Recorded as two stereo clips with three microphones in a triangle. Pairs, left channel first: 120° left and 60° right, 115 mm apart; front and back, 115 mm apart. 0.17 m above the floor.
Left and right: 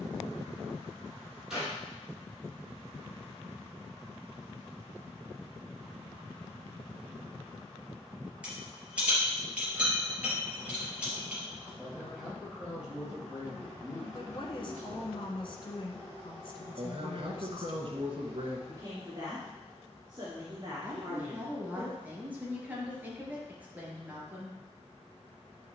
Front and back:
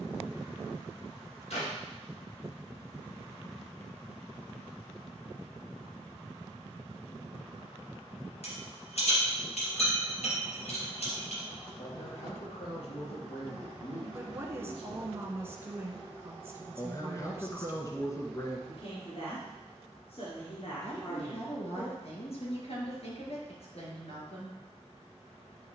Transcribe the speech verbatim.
But what is all Mama's doing, Constance, and how your sister? Worth of rent. You came for that? Suddenly you laughed I can heartily. have a lot of things when you come to think of it, explained Malcolm.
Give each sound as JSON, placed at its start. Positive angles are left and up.
{"t": 1.5, "sound": "a clap", "azimuth_deg": 25, "distance_m": 4.0}
{"t": 8.4, "sound": "a rattle", "azimuth_deg": 15, "distance_m": 3.5}
{"t": 11.8, "sound": "a man speaking", "azimuth_deg": 25, "distance_m": 4.5}
{"t": 14.1, "sound": "a woman speaking", "azimuth_deg": 115, "distance_m": 1.5}
{"t": 16.8, "sound": "a man speaking", "azimuth_deg": -55, "distance_m": 1.9}
{"t": 18.7, "sound": "a man speaking", "azimuth_deg": -15, "distance_m": 3.0}
{"t": 20.8, "sound": "a woman speaking", "azimuth_deg": 15, "distance_m": 3.0}